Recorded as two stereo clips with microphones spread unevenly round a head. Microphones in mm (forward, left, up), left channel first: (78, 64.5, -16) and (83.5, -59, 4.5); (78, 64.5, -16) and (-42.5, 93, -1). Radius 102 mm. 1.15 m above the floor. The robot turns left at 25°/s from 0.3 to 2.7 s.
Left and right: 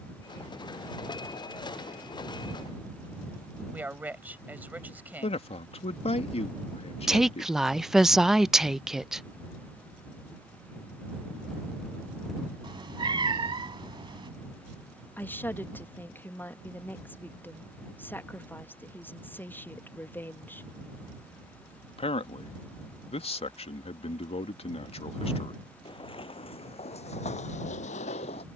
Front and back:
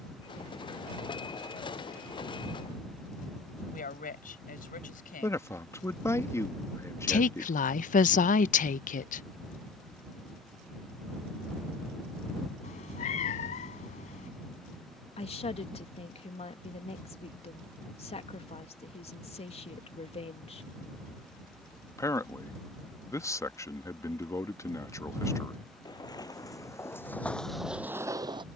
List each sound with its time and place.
3.7 s a woman speaking: 10° right
5.2 s a man speaking: 55° left
7.1 s a woman speaking: straight ahead
12.6 s a cat meowing: 50° right
15.2 s a woman speaking: 20° left
21.9 s a man speaking: 55° left
25.9 s footsteps: 45° left; by 28.4 s 140° left